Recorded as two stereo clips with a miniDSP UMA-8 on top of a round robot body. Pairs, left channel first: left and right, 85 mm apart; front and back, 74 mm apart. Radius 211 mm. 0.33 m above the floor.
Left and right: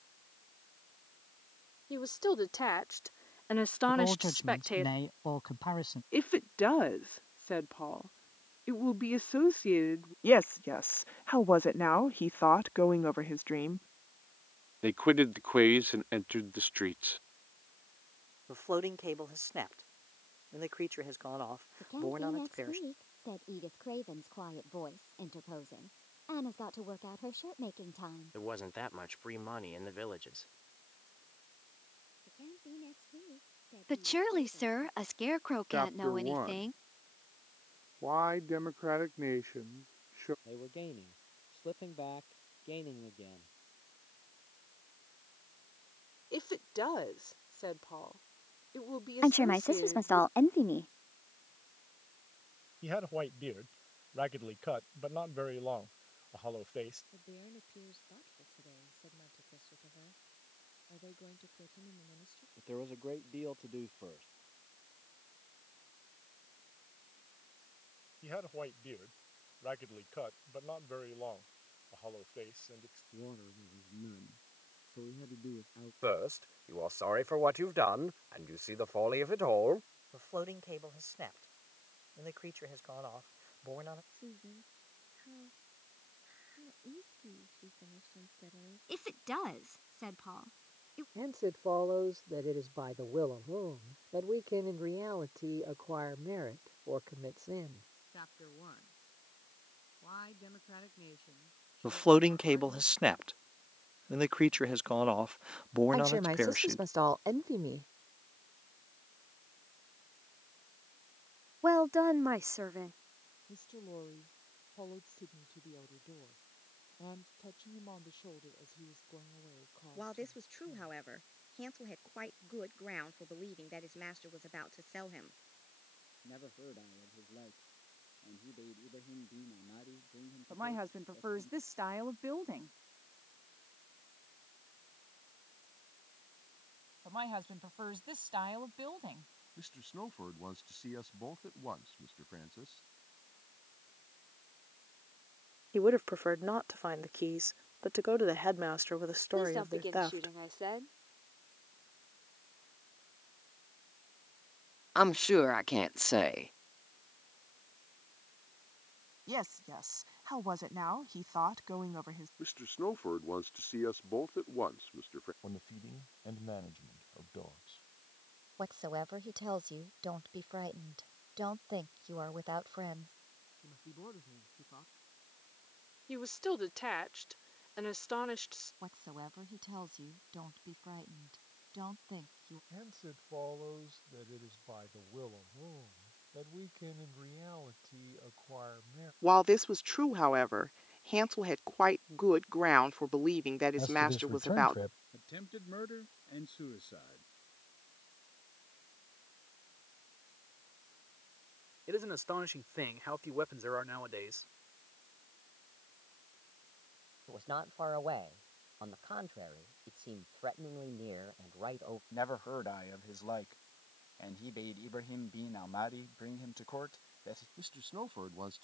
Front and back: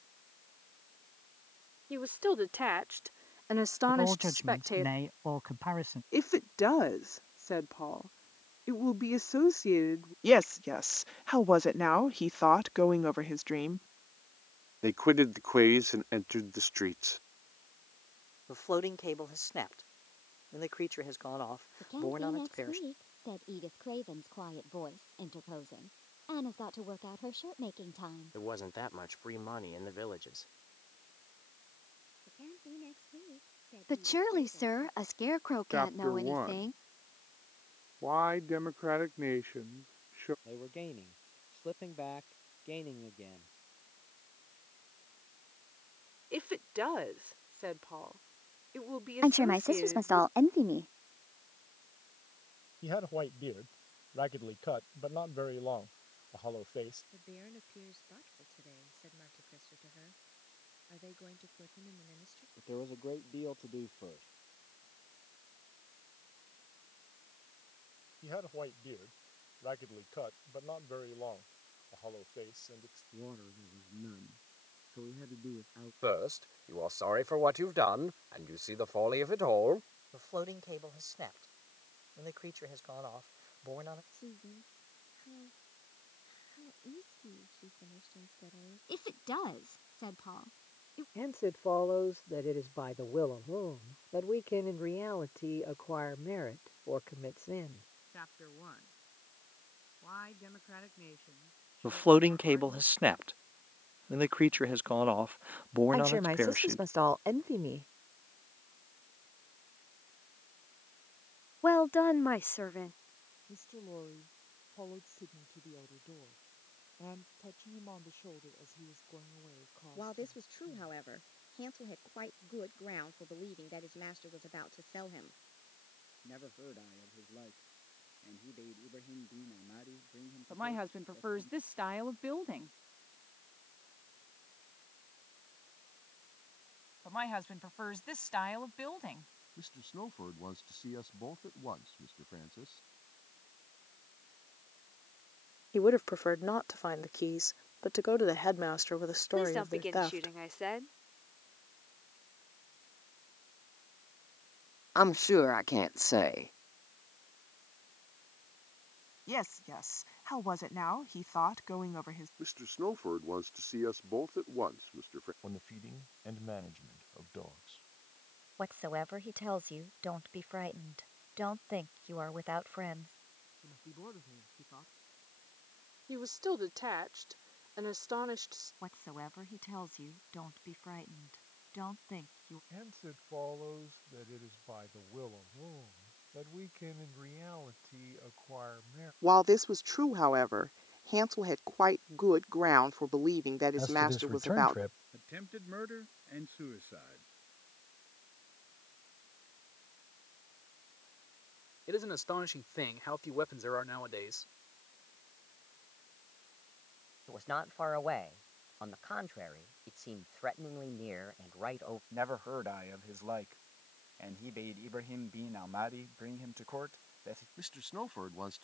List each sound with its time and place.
1.9 s a woman speaking: 110° left; by 4.9 s 155° right
3.9 s a man speaking: 125° left
6.1 s a woman speaking: 25° left
10.2 s a woman speaking: 95° left
14.8 s a man speaking: 150° right
18.5 s a man speaking: 35° right
21.8 s a woman speaking: 35° left
28.3 s a man speaking: 15° left
32.3 s a woman speaking: 70° left
33.9 s a woman speaking: 5° left
35.7 s a man speaking: 130° right
40.5 s a man speaking: 80° left
46.3 s a woman speaking: 115° left
49.2 s a woman speaking: 145° left
52.8 s a man speaking: 5° right
57.1 s a woman speaking: 85° left
62.6 s a man speaking: 10° right
68.2 s a man speaking: 15° left
73.1 s a man speaking: 105° left
76.0 s a man speaking: 145° right
80.1 s a man speaking: 145° right
84.1 s a woman speaking: 20° right
88.9 s a woman speaking: straight ahead
91.2 s a man speaking: 50° right
98.1 s a man speaking: 65° left
101.8 s a man speaking: 155° right
105.9 s a woman speaking: 130° right
111.6 s a woman speaking: 50° right
113.5 s a woman speaking: 55° left
120.0 s a woman speaking: 5° left
126.2 s a man speaking: 60° left
130.5 s a woman speaking: 120° right
137.1 s a woman speaking: 75° right
139.6 s a man speaking: 5° left
145.7 s a woman speaking: 35° right
149.3 s a woman speaking: 100° right
154.9 s a woman speaking: 5° left
159.3 s a woman speaking: 50° right
162.4 s a man speaking: 145° left
165.4 s a man speaking: 85° left
168.6 s a woman speaking: 115° right
173.6 s a man speaking: 55° left
176.1 s a woman speaking: 175° left
178.8 s a woman speaking: 65° right
182.7 s a man speaking: 125° right
189.2 s a woman speaking: 170° right
193.8 s a man speaking: 95° left
195.1 s a man speaking: 115° left
201.9 s a man speaking: 35° right
207.3 s a man speaking: 90° right
212.1 s a man speaking: 130° left
217.6 s a man speaking: 100° right